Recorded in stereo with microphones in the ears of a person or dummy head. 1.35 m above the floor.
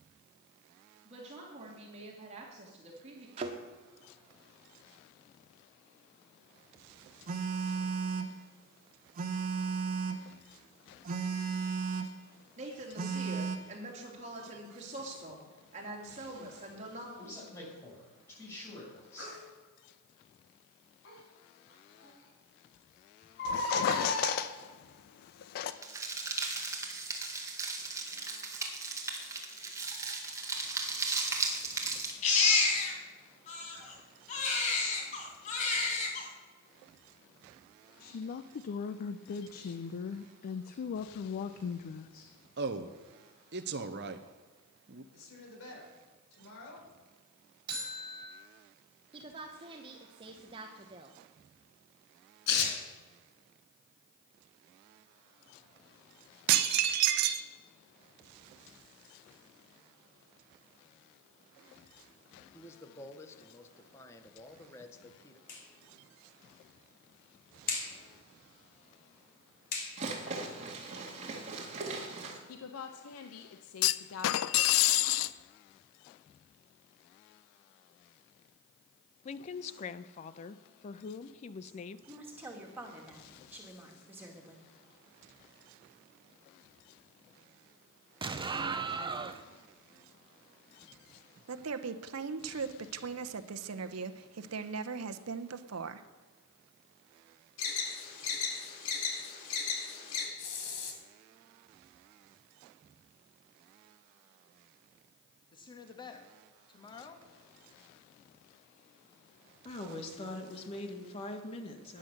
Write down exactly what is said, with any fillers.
But John Hornby may have had access to the previous... Nathan Lassier and Metropolitan Chrysostom and Anselmus and Donatus. What does that make for? To be sure it does. She locked the door of her bedchamber and threw up her walking dress. Oh, it's all right. The sooner the better. Tomorrow? Keep a box handy. It saves the doctor bill. He was the boldest and most defiant of all the Reds that Peter... Box handy, it saves the doctor. Lincoln's grandfather, for whom he was named. You must tell your father that, she remarked reservedly. Let there be plain truth between us at this interview, if there never has been before. Sooner the better. Tomorrow? I always thought it was made in five minutes.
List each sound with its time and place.
1.1 s a woman speaking: 40° right (ahead or behind), 2 m
3.4 s a thud: 35° right (ahead or behind), 1.4 m
7.3 s a phone buzzing: 45° right (ahead or behind), 0.9 m
12.6 s a woman speaking: 40° right (ahead or behind), 3 m
17.2 s a man speaking: 15° left (ahead or behind), 6 m
19.2 s a baby crying: 60° left (ahead or behind), 6.5 m
23.4 s a squeak: 55° left (ahead or behind), 0.7 m
25.8 s a crack: 15° right (ahead or behind), 1.9 m
32.2 s a baby crying: 40° left (ahead or behind), 3 m
38.0 s a woman speaking: 55° left (ahead or behind), 0.6 m
42.6 s a man speaking: 50° right (ahead or behind), 0.7 m
45.1 s a woman speaking: 80° left, 5 m
47.7 s a buzzer: 30° right (ahead or behind), 4.5 m
49.1 s a woman speaking: 30° right (ahead or behind), 0.9 m
52.5 s tearing paper: 60° left (ahead or behind), 3 m
56.5 s dishes clattering: 50° right (ahead or behind), 0.7 m
62.5 s a man speaking: 15° left (ahead or behind), 1.2 m
65.5 s a clap: 65° left (ahead or behind), 3 m
70.0 s a rattle: 40° right (ahead or behind), 2 m
72.5 s a woman speaking: 85° left, 0.9 m
73.8 s a clunk: 75° left (ahead or behind), 0.5 m
79.2 s a woman speaking: 35° left (ahead or behind), 0.7 m
82.1 s a woman speaking: 10° right (ahead or behind), 2.5 m
88.2 s an explosion: 25° right (ahead or behind), 0.6 m
91.5 s a woman speaking: 85° right, 0.9 m
97.6 s an alarm: 90° left, 3.5 m
100.4 s a hiss: 60° left (ahead or behind), 2.5 m
105.5 s a woman speaking: 25° left (ahead or behind), 1.4 m
109.7 s a woman speaking: 30° left (ahead or behind), 1.9 m